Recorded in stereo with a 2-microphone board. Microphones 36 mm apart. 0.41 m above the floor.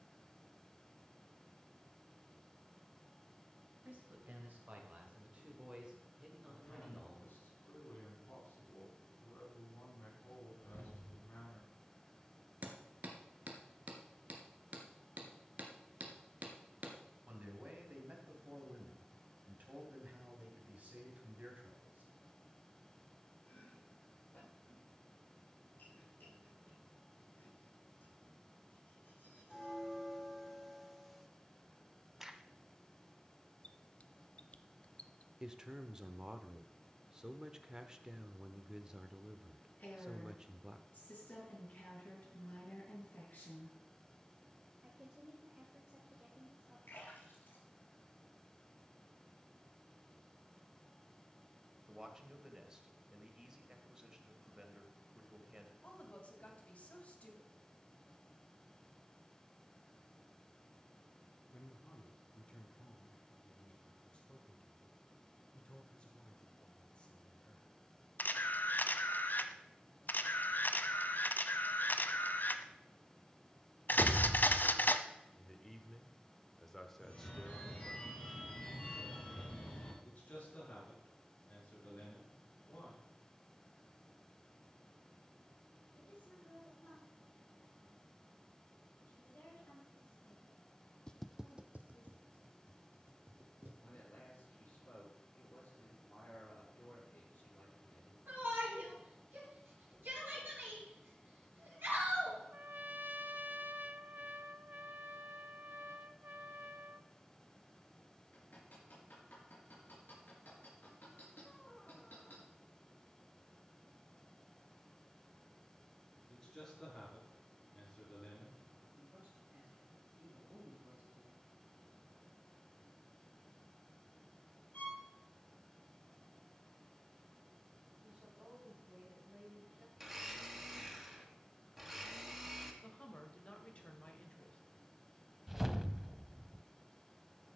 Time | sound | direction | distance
3.8 | a man speaking | 60° right (ahead or behind) | 2.5 m
6.5 | a man speaking | 60° left (ahead or behind) | 4.5 m
10.6 | a whoosh | 60° left (ahead or behind) | 2.5 m
12.6 | hammering | 50° right (ahead or behind) | 1.7 m
17.3 | a man speaking | 45° right (ahead or behind) | 3 m
23.5 | chopping | 65° left (ahead or behind) | 5.5 m
29.5 | a bell | centre (ahead or behind) | 1.1 m
32.2 | a crack | 10° right (ahead or behind) | 0.7 m
33.6 | a squeak | 35° left (ahead or behind) | 0.5 m
35.4 | a man speaking | 20° right (ahead or behind) | 0.8 m
39.8 | a woman speaking | 45° left (ahead or behind) | 5.5 m
44.8 | a woman speaking | 25° right (ahead or behind) | 1.4 m
46.9 | a splash | 65° left (ahead or behind) | 3.5 m
51.9 | a man speaking | 15° right (ahead or behind) | 1.6 m
55.8 | a woman speaking | 35° left (ahead or behind) | 2.5 m
61.5 | a man speaking | 30° left (ahead or behind) | 1.1 m
68.2 | a camera shutter | 65° left (ahead or behind) | 0.7 m
74.0 | a pop | 30° left (ahead or behind) | 1.0 m
75.4 | a man speaking | 5° left (ahead or behind) | 1.2 m
77.0 | a phone ringing | 30° left (ahead or behind) | 3.5 m
80.0 | a man speaking | 40° left (ahead or behind) | 6.5 m
86.0 | a woman speaking | 60° left (ahead or behind) | 7 m
91.1 | footsteps | 25° left (ahead or behind) | 0.5 m
93.8 | a man speaking | 55° left (ahead or behind) | 7 m
98.3 | a shout | 80° right | 6 m
102.5 | a trumpet | 60° right (ahead or behind) | 0.7 m
108.3 | hammering | 50° left (ahead or behind) | 5.5 m
111.4 | a squeak | 15° left (ahead or behind) | 1.0 m
116.3 | a man speaking | 10° left (ahead or behind) | 5.5 m
119.0 | a man speaking | 60° right (ahead or behind) | 4.5 m
124.7 | a violin | 45° left (ahead or behind) | 4 m
128.0 | a woman speaking | 35° right (ahead or behind) | 3.5 m
130.0 | a blender | 10° right (ahead or behind) | 1.8 m
132.8 | a woman speaking | 30° left (ahead or behind) | 1.8 m
135.5 | a whoosh | 10° right (ahead or behind) | 0.5 m